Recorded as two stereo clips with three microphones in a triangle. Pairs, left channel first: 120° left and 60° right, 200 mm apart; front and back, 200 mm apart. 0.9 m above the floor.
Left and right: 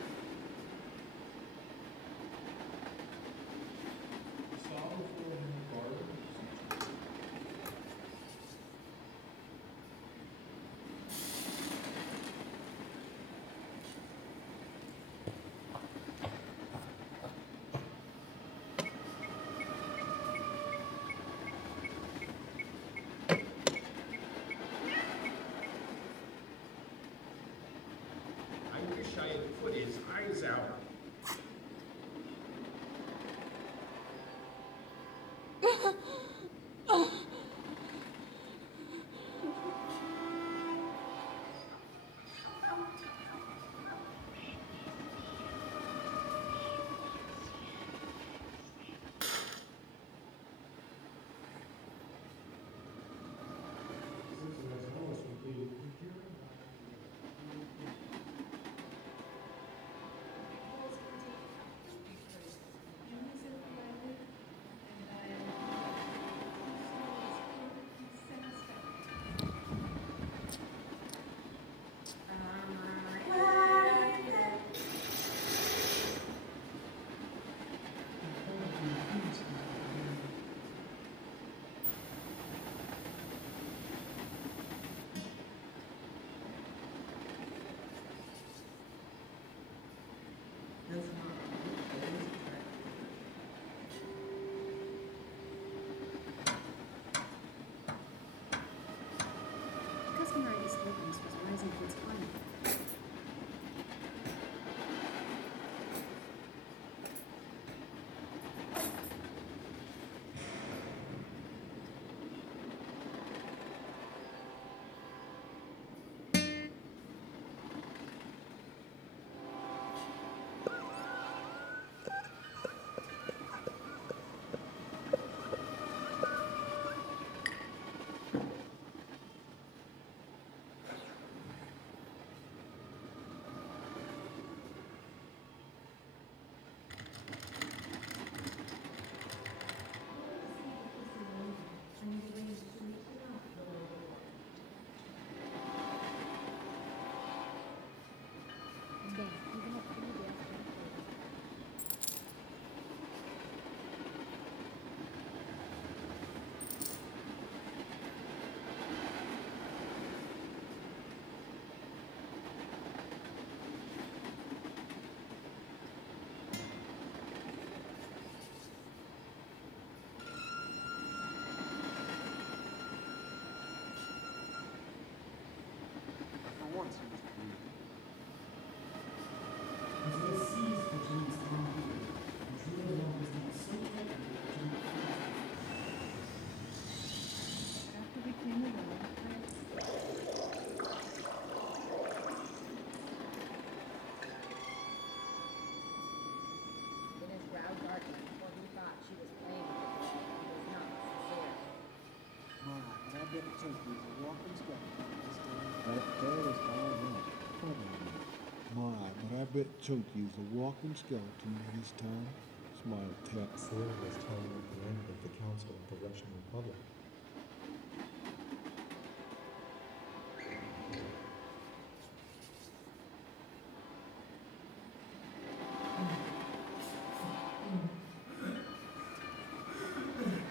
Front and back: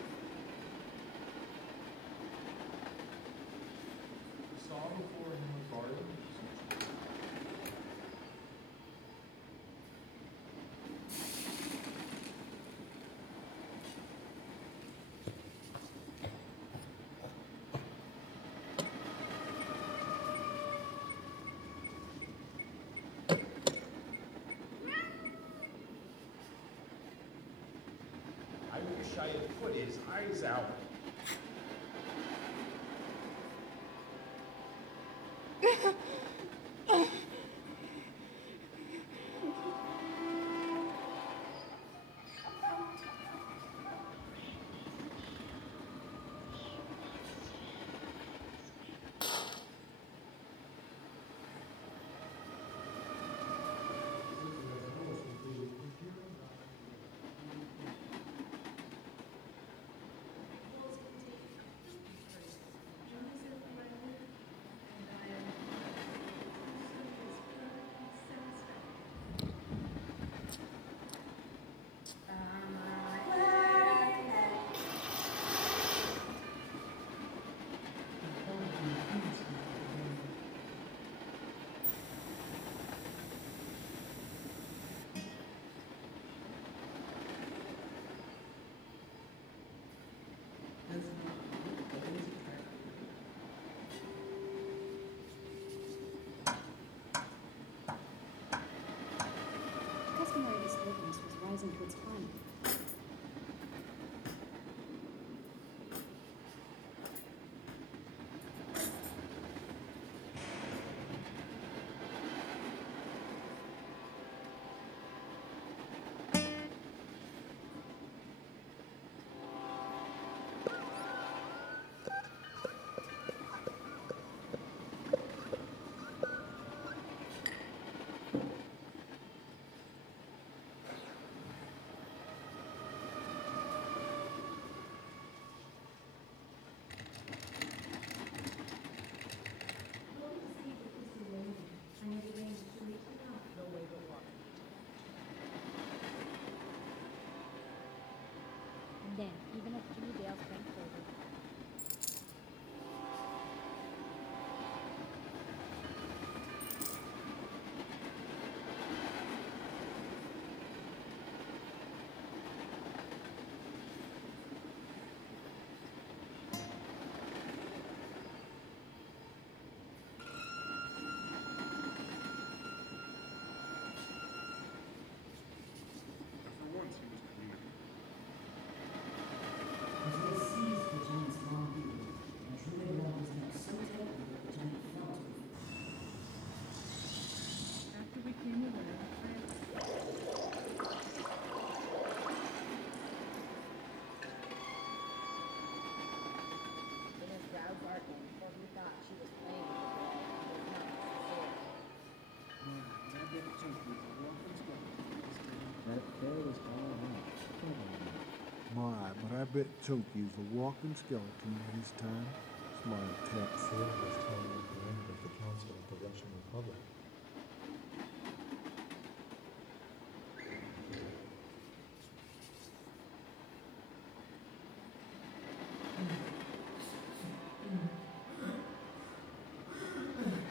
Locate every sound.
4.5 s a man speaking: 110° right, 7.5 m
6.7 s a cupboard door: 135° right, 1.7 m
11.1 s frying: 40° right, 8 m
15.3 s footsteps: 15° right, 2.0 m; by 17.9 s 65° left, 3 m
18.8 s an alarm: 140° right, 0.9 m
24.8 s a cat meowing: 170° left, 1.8 m
28.7 s a man speaking: 105° left, 5 m
31.2 s tape being pulled: 15° left, 1.3 m
35.6 s a gasp: 120° right, 0.6 m
39.8 s a shout: 50° right, 5.5 m
44.1 s whispering: 10° right, 3 m
49.2 s a gunshot: 70° right, 0.5 m
54.3 s a man speaking: 20° right, 7 m
55.8 s a man speaking: 90° right, 10 m
60.5 s a woman speaking: 160° left, 6 m
63.0 s a woman speaking: 165° left, 6.5 m
69.2 s chewing: 60° left, 1.2 m
72.3 s singing: 35° right, 2.5 m
74.7 s a whoosh: 95° right, 2.5 m
78.2 s a woman speaking: 100° right, 6.5 m
81.8 s a hiss: 155° right, 1.2 m
85.2 s a guitar: 55° right, 5.5 m
90.9 s a woman speaking: 40° right, 6 m
93.9 s a clink: 150° left, 9 m
96.5 s tapping: 105° left, 1.1 m
100.1 s a woman speaking: 125° left, 2.5 m
102.4 s cutlery clinking: 20° right, 0.5 m
108.4 s cutlery clinking: 155° right, 0.8 m
110.3 s an explosion: 90° right, 8.5 m
116.3 s a guitar: 75° left, 0.7 m
120.7 s a scream: 120° right, 0.9 m
127.5 s tapping: 115° left, 3.5 m
130.8 s a whoosh: 35° right, 5 m
136.9 s typing on a keyboard: 45° right, 1.9 m
140.1 s a woman speaking: 140° left, 10 m
143.5 s a woman speaking: 90° left, 5.5 m
149.0 s a woman speaking: 90° right, 0.8 m
151.8 s a dropped coin: 35° left, 0.7 m
156.6 s a dropped coin: 170° right, 2.5 m
166.5 s a guitar: 75° right, 1.7 m
170.2 s a violin: 80° right, 7 m
176.4 s a man speaking: 15° left, 2.0 m
180.0 s a man speaking: 135° left, 8.5 m
185.5 s a bird: 80° right, 8.5 m
187.9 s a woman speaking: 160° left, 1.9 m
189.5 s dripping: 95° left, 9.5 m
194.4 s a violin: 85° right, 4.5 m
197.2 s a woman speaking: 145° left, 1.4 m
202.6 s a man speaking: 15° left, 1.6 m
205.8 s a man speaking: 10° right, 1.1 m
208.7 s a man speaking: 105° right, 0.6 m
213.6 s a man speaking: 60° left, 2.5 m
220.4 s a drawer: 160° left, 8.5 m
226.0 s crying: 110° left, 8.5 m